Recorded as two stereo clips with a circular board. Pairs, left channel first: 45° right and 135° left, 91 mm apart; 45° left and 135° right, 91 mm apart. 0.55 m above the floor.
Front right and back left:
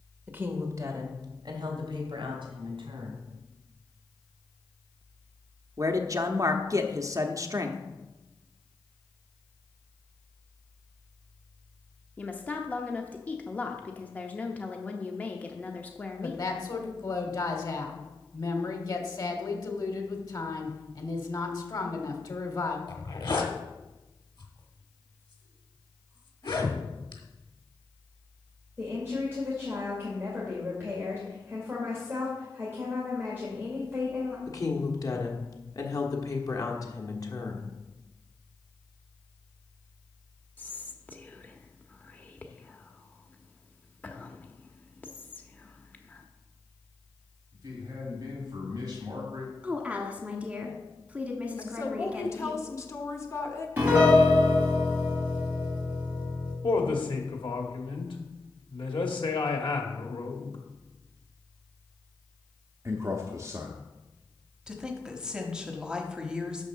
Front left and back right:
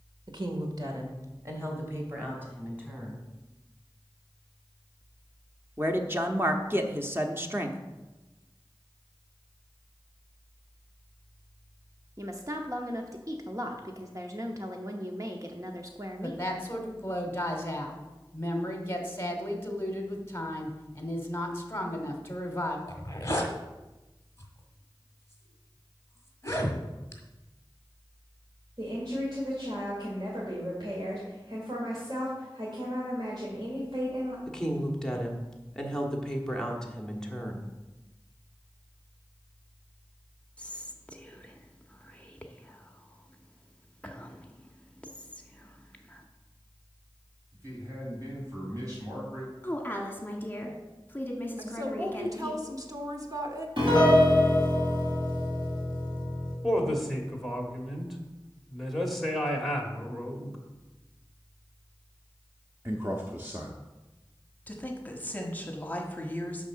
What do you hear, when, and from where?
0.3 s a woman speaking: 155° right, 1.5 m; by 3.2 s 155° left, 3.5 m
5.8 s a man speaking: 170° left, 0.9 m
12.2 s a woman speaking: 110° right, 0.7 m
16.2 s a woman speaking: 15° right, 1.6 m
22.9 s a zipper: 15° right, 1.3 m
28.8 s a woman speaking: 160° right, 1.9 m
34.5 s a woman speaking: 35° right, 1.3 m
40.6 s whispering: 10° right, 1.0 m
47.5 s a man speaking: straight behind, 4.5 m
49.6 s a woman speaking: 80° left, 1.3 m
51.6 s a woman speaking: 95° right, 1.2 m
53.8 s a piano: 155° right, 3 m
56.6 s a woman speaking: 45° right, 1.7 m
62.9 s a man speaking: 170° left, 0.8 m
64.7 s a woman speaking: 70° left, 1.1 m